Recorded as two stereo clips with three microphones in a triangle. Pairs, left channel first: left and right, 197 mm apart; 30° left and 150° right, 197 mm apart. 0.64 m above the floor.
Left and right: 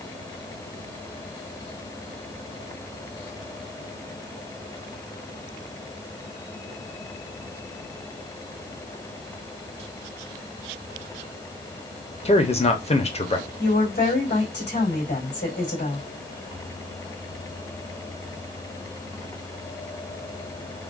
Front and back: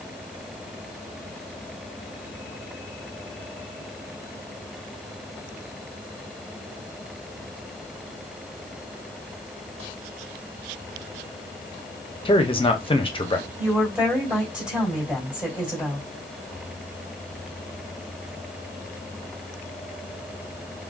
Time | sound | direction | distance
12.2 | a man speaking | 65° left | 0.7 m
13.6 | a woman speaking | 125° left | 2.5 m